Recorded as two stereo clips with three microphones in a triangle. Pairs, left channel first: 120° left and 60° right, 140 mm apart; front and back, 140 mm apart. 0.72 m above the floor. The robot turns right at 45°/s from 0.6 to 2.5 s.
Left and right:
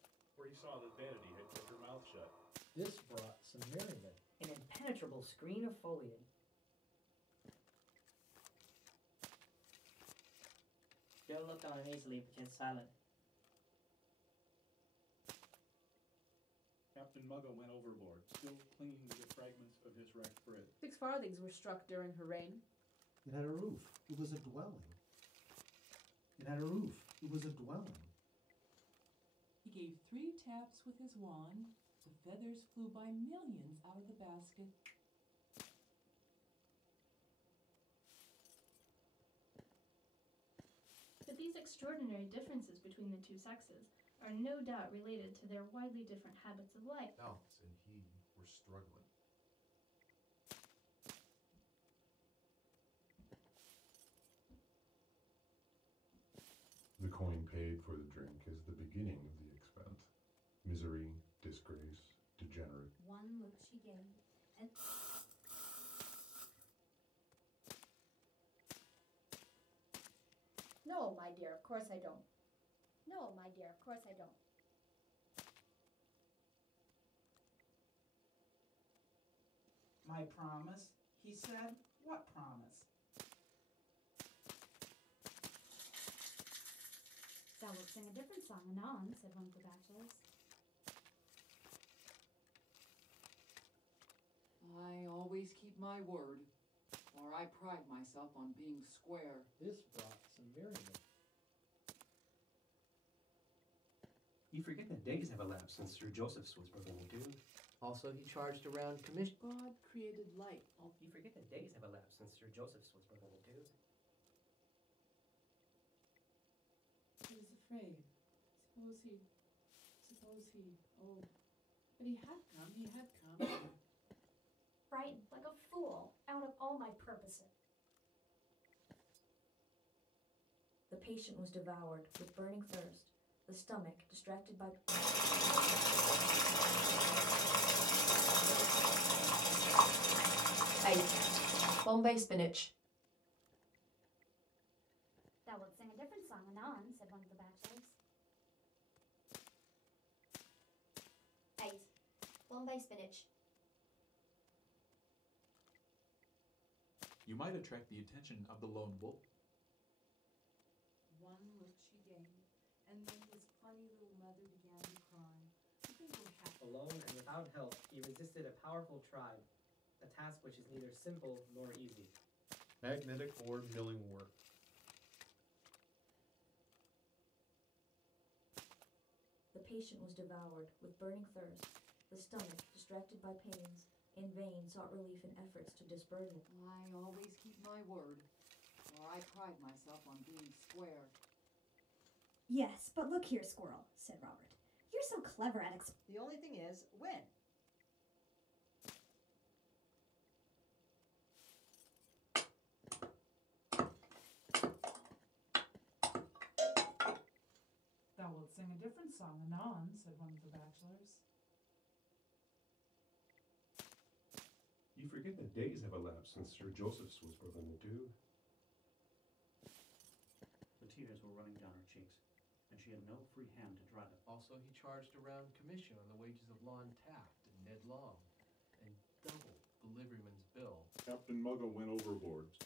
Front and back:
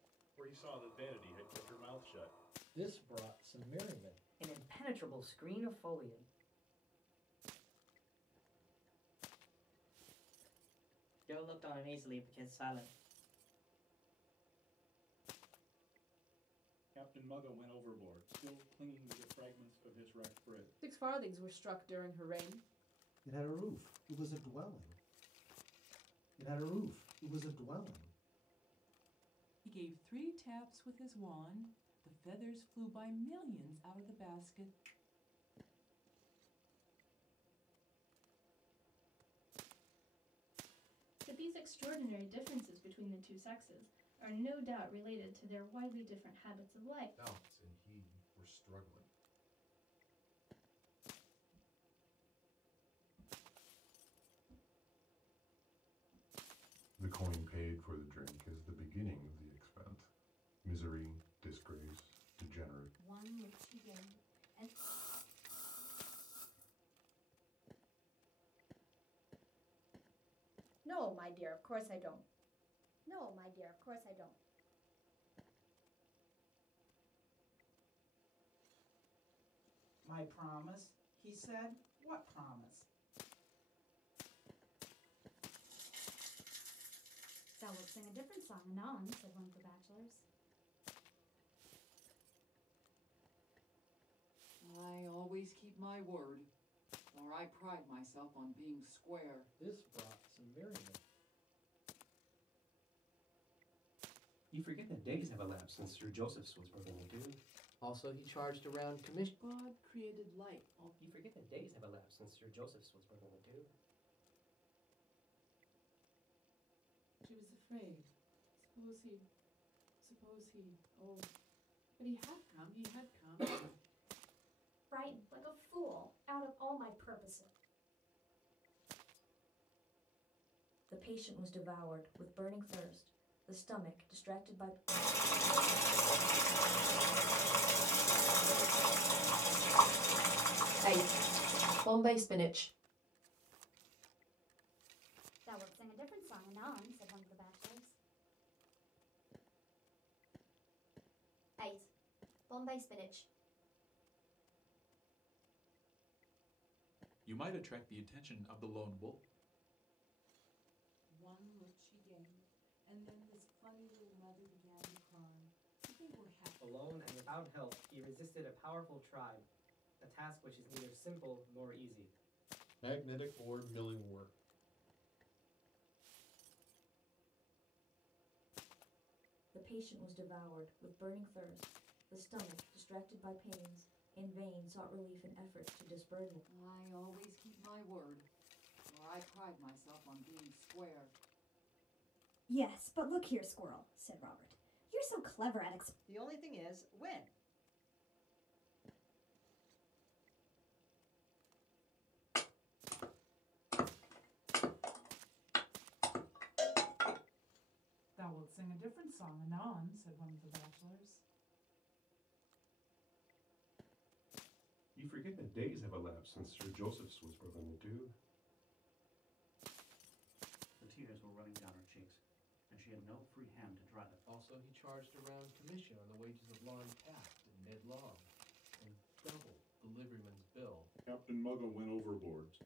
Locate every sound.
0.4 s a man speaking: 110° right, 0.9 m; by 2.4 s 30° right, 0.9 m
2.8 s a man speaking: 160° left, 0.7 m
4.4 s a man speaking: 100° left, 0.9 m
11.3 s a man speaking: 80° left, 1.1 m
16.9 s a man speaking: 175° left, 0.9 m
20.8 s a woman speaking: 165° left, 0.5 m
23.2 s a man speaking: 40° right, 1.0 m
26.4 s a man speaking: 50° left, 0.8 m
29.6 s a woman speaking: 90° right, 0.7 m
34.9 s a finger snap: 160° left, 1.6 m
41.3 s a woman speaking: 165° left, 1.5 m
47.2 s a man speaking: 160° left, 1.8 m
51.5 s a whoosh: 125° left, 1.5 m
57.0 s a man speaking: 150° left, 1.7 m
63.0 s a woman speaking: 150° left, 1.7 m
64.8 s a splash: 20° left, 0.5 m
70.8 s a woman speaking: 95° right, 0.6 m
73.1 s a woman speaking: 130° left, 0.5 m
80.0 s a woman speaking: 175° right, 1.4 m
85.5 s crumpling: 165° right, 1.2 m
87.6 s a woman speaking: 85° left, 0.8 m
94.6 s a woman speaking: 165° left, 1.5 m
99.6 s a man speaking: 80° left, 0.8 m
104.5 s a man speaking: 170° left, 1.2 m
107.8 s a man speaking: 15° right, 0.6 m
109.4 s a woman speaking: 160° left, 1.4 m
111.0 s a man speaking: 130° right, 0.8 m
117.2 s a woman speaking: 150° left, 1.4 m
123.4 s a cough: 150° left, 1.3 m
124.9 s a woman speaking: 165° right, 1.5 m
130.9 s a woman speaking: 105° right, 1.0 m
134.9 s boiling: 65° left, 0.6 m
140.8 s a woman speaking: 145° right, 1.2 m
145.5 s a woman speaking: 170° right, 1.4 m
151.6 s a woman speaking: 110° left, 1.2 m
157.3 s a man speaking: 90° left, 0.6 m
161.1 s a woman speaking: 140° right, 1.5 m
166.6 s a man speaking: 175° left, 1.5 m
172.8 s a man speaking: 15° left, 0.5 m
179.5 s a woman speaking: 155° left, 1.9 m
186.5 s a woman speaking: 65° left, 1.1 m
192.5 s a woman speaking: 35° right, 0.8 m
196.1 s a woman speaking: 80° left, 0.6 m
202.3 s chopping: 35° right, 0.5 m
206.6 s a cowbell: 85° right, 0.6 m
208.2 s a woman speaking: 120° left, 1.6 m
215.0 s a man speaking: 95° left, 1.0 m
220.8 s a man speaking: 100° left, 1.6 m
224.3 s a man speaking: 150° right, 1.0 m
231.1 s a man speaking: 165° left, 1.4 m